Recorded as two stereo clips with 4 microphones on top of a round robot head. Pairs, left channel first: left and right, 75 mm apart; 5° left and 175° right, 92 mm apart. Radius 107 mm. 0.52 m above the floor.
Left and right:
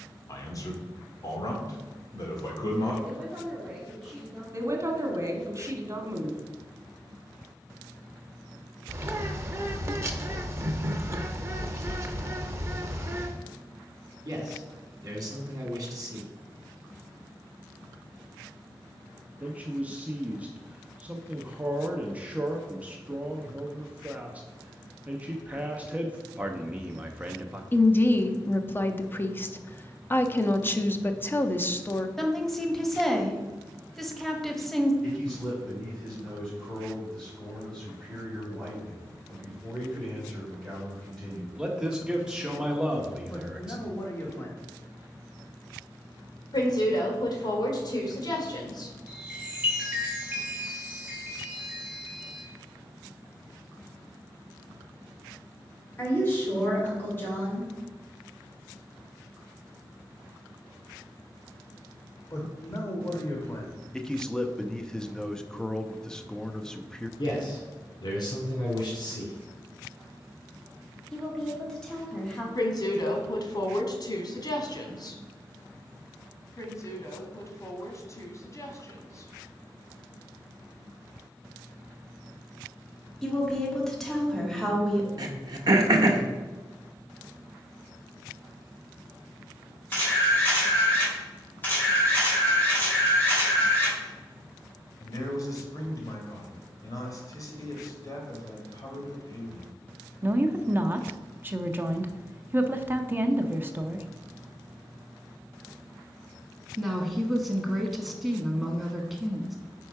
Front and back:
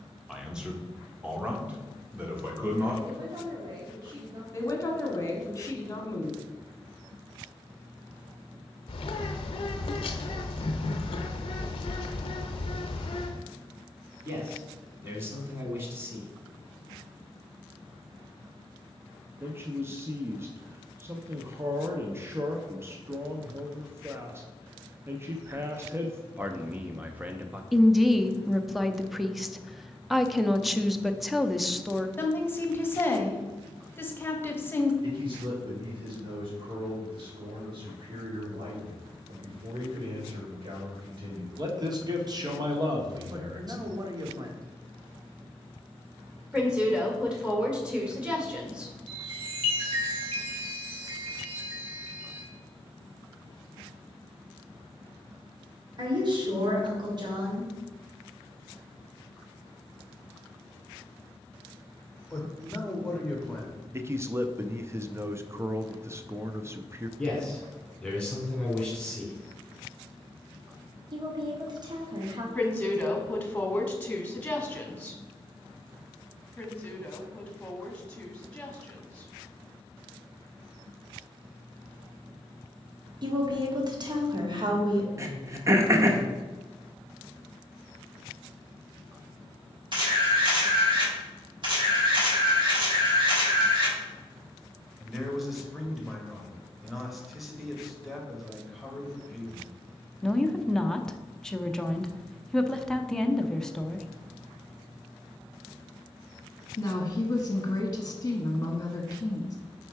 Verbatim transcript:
I answered, all right, that if I could not, they went on their way, but she did not move. Yes, there is something I wish to see. Then she was seized. Something hard and sharp and strong held her fast, and she passed head. Pardon me, my friend, if I... Indeed, replied the priest, I cannot choose but tell this story. Something seemed to say, this captive sings. Dicky's lip beneath his nose curled with the scorn of superior lightning, and before he could answer, McGowan continued. Let this gift show my love, Leif. Number one of your friends. Prince Udo put forward two suggestions. Are you sure, Uncle John? But now what are your plans? Icky's lip beneath his nose curled with the scorn of superior... Yes, there is something I wish to see. You will be able to tell her how... Prince Udo put forward two suggestions. Prince Udo put forward two suggestions. You will be able to tell her how we... There was a spring to my body, an elasticity of step as I covered the pavement. No, you have not, she rejoined. You have left out the end of your story. Now he was in great esteem among other kings,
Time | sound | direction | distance
0.3 | a man speaking | 100° left | 1.4 m
3.0 | a woman speaking | 170° right | 1.8 m
4.5 | a woman speaking | 50° right | 1.4 m
8.9 | a bird | 30° right | 0.6 m
14.2 | a man speaking | 120° right | 1.6 m
19.4 | a man speaking | 140° right | 0.8 m
26.4 | a man speaking | 135° right | 0.6 m
27.7 | a woman speaking | 95° left | 0.6 m
32.2 | a woman speaking | 10° left | 1.2 m
35.0 | a man speaking | straight behind | 2.5 m
41.6 | a man speaking | 165° right | 1.3 m
43.3 | a man speaking | 145° left | 1.3 m
46.5 | a woman speaking | 105° left | 2 m
49.1 | a chime | 160° right | 2.5 m
56.0 | a woman speaking | 155° left | 2.0 m
62.3 | a man speaking | 85° left | 1.2 m
63.9 | a man speaking | 165° left | 0.6 m
67.2 | a man speaking | 85° left | 1.9 m
71.1 | a woman speaking | 170° left | 1.1 m
72.5 | a woman speaking | 75° left | 1.5 m
76.6 | a woman speaking | 75° left | 1.6 m
83.2 | a woman speaking | 175° left | 1.5 m
85.2 | throat clearing | 120° right | 0.7 m
89.9 | a camera shutter | 160° left | 3 m
95.0 | a man speaking | 95° left | 1.8 m
100.2 | a woman speaking | 75° right | 0.7 m
106.8 | a woman speaking | 5° right | 1.3 m